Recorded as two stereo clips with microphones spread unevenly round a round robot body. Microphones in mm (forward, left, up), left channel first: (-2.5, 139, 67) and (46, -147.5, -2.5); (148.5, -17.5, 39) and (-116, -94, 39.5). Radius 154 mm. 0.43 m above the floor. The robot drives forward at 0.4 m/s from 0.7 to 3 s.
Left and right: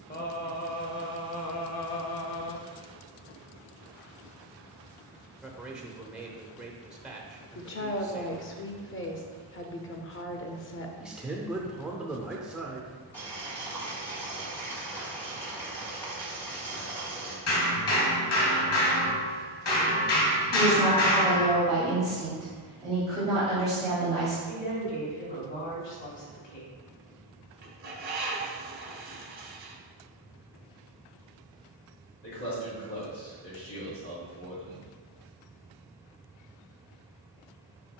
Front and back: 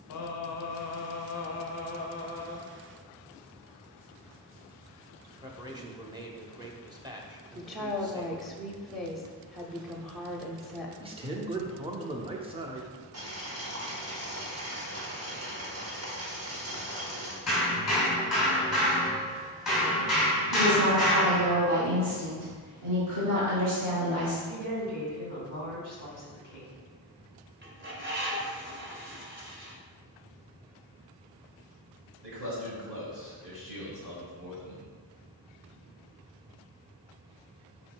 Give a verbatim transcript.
Preparations were made with great dispatch. The childlike sweet face had become hard and set. Ten good pound on the light side. He was not habanero by instinct, and he could not understand the nice. He then gave him a large slice of the cake. They clustered close, their shields held before them.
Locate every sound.
0.1 s singing: 35° left, 0.9 m; by 2.6 s 105° left, 0.6 m
5.3 s a man speaking: 115° right, 0.9 m
7.5 s a woman speaking: 105° left, 0.7 m
11.0 s a man speaking: 125° right, 0.7 m
13.1 s boiling: 165° right, 1.6 m
17.5 s hammering: 110° left, 2.5 m
20.5 s a woman speaking: 165° right, 2 m
24.5 s a woman speaking: 140° left, 2.5 m
27.6 s a bird: 120° right, 1.4 m
32.2 s a man speaking: 150° left, 2.5 m